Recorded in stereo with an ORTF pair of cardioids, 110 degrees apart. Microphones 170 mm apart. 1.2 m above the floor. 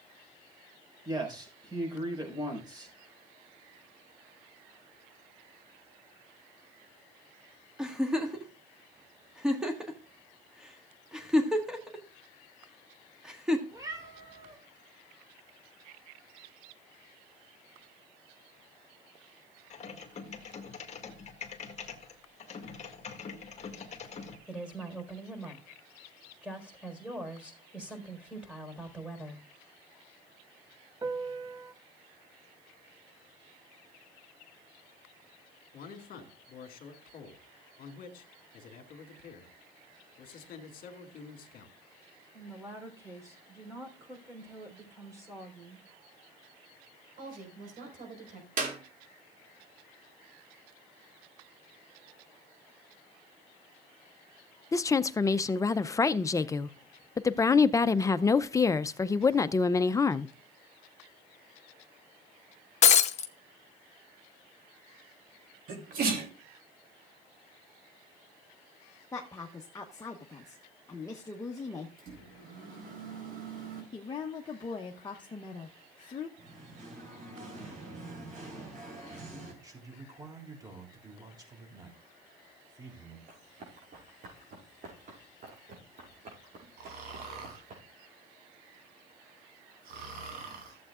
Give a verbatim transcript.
Yes, he agreed at once. It is my opening remark, just as yours is something futile about the weather. One in front bore a short pole, on which, as it afterward appeared, were suspended several human scalps. In the latter case, do not cook until it becomes soggy. Halsey must not tell the detective. This transformation rather frightened Jegu, but the brownie bade him have no fears, for he would not do him any harm. That path is outside the fence, and Mister Woozy may... He ran like a boy across the meadow, through... Should you require your dog to be watchful at night, feed him.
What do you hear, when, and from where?
1.1 s a man speaking: 25° right, 5 m
7.8 s a giggle: 5° right, 1.6 m
13.7 s a cat meowing: 20° right, 2.5 m
19.7 s typing on a keyboard: 40° left, 1.7 m
24.5 s a woman speaking: 5° right, 4.5 m
31.0 s a piano: 20° right, 0.7 m
35.7 s a man speaking: 60° left, 2.5 m
42.3 s a woman speaking: 15° right, 3.5 m
47.2 s a woman speaking: 55° right, 4.5 m
48.6 s a clap: 50° right, 2.5 m
54.7 s a woman speaking: 20° left, 0.5 m
62.8 s breaking glass: 45° left, 0.8 m
65.7 s a sneeze: 55° right, 3 m
69.1 s a woman speaking: 20° left, 1.1 m
72.0 s a microwave: 60° right, 4.5 m
73.9 s a woman speaking: 30° left, 1.0 m
76.4 s singing: 50° right, 5 m
79.6 s a man speaking: 20° right, 3 m
83.3 s running footsteps: 55° right, 5.5 m
86.8 s snoring: 65° right, 4 m